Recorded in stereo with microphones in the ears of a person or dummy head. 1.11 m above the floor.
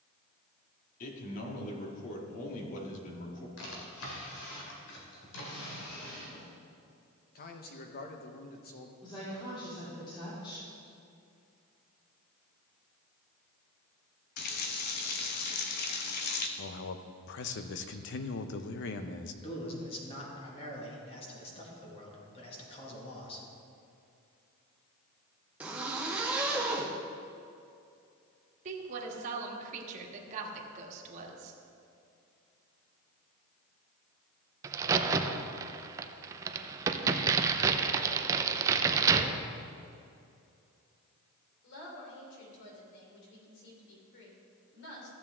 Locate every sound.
1.0 s a man speaking: 50° left (ahead or behind), 1.9 m
3.6 s a drawer: 80° left, 2.5 m
7.3 s a man speaking: 50° left (ahead or behind), 1.1 m
9.0 s a woman speaking: 30° left (ahead or behind), 3 m
14.4 s a running tap: 55° left (ahead or behind), 0.7 m
16.6 s a man speaking: 65° left (ahead or behind), 0.7 m
19.4 s a man speaking: 35° left (ahead or behind), 1.8 m
25.6 s a zipper: 5° right (ahead or behind), 1.0 m
28.6 s a woman speaking: 45° right (ahead or behind), 1.6 m
34.6 s a crack: 15° right (ahead or behind), 0.6 m
41.6 s a woman speaking: 70° left (ahead or behind), 3.5 m